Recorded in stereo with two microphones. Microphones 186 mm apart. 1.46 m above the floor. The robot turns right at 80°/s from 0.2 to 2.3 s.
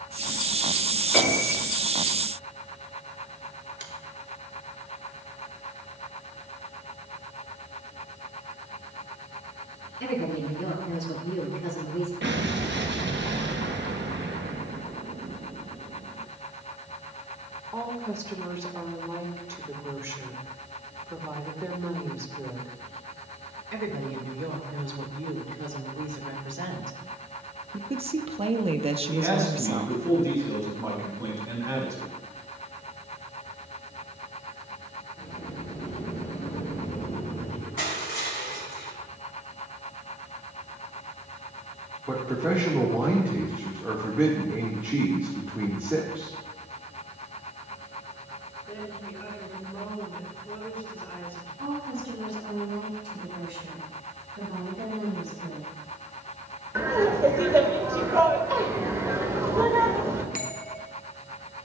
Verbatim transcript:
Everybody in New York knows what you and Cousin Louise... All customers are alike to the grocer, provided their money is good. Everybody in New York knows what you and Cousin Louisa represent. You could see plainly that she was asked me the full details of my complaint and attitude. But professional wine tasters are forbidden any cheese between sips. Then he uttered a moan and closed his eyes. All customers are alike to the grocer, provided their money is good.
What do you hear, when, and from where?
1.1 s a piano: straight ahead, 4.5 m; by 1.6 s 40° left, 4.5 m
3.8 s a finger snap: 65° left (ahead or behind), 1.7 m
10.0 s a woman speaking: 65° left (ahead or behind), 5.5 m
12.2 s an explosion: 65° right (ahead or behind), 1.1 m
17.7 s a woman speaking: 15° right (ahead or behind), 1.6 m
23.7 s a woman speaking: 80° right, 1.9 m
27.7 s a woman speaking: 30° right (ahead or behind), 0.8 m
29.1 s a man speaking: 15° right (ahead or behind), 4.5 m
35.2 s a sliding door: 35° left (ahead or behind), 6 m
37.8 s crushing: 75° left (ahead or behind), 3.5 m
42.1 s a man speaking: 10° right (ahead or behind), 1.7 m
48.7 s a woman speaking: 10° left (ahead or behind), 5 m
51.6 s a woman speaking: 65° right (ahead or behind), 6.5 m
56.8 s laughter: 15° right (ahead or behind), 1.7 m
60.3 s a bell: 45° left (ahead or behind), 0.9 m